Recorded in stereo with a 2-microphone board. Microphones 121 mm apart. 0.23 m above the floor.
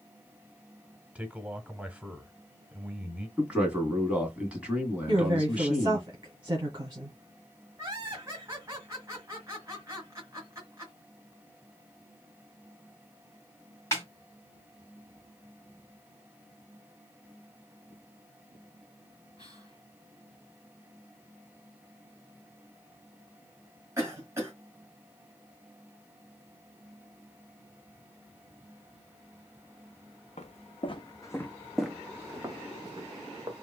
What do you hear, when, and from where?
1.1 s a man speaking: 10° right (ahead or behind), 1.0 m
3.4 s a man speaking: 10° right (ahead or behind), 1.8 m
5.1 s a woman speaking: 35° right (ahead or behind), 1.3 m
7.8 s laughter: 20° right (ahead or behind), 1.7 m
13.9 s a snare drum: 20° left (ahead or behind), 1.9 m
19.4 s whispering: 45° left (ahead or behind), 2 m
24.0 s a cough: 20° right (ahead or behind), 1.3 m
30.4 s footsteps: 65° left (ahead or behind), 0.7 m; by 33.5 s 40° right (ahead or behind), 1.4 m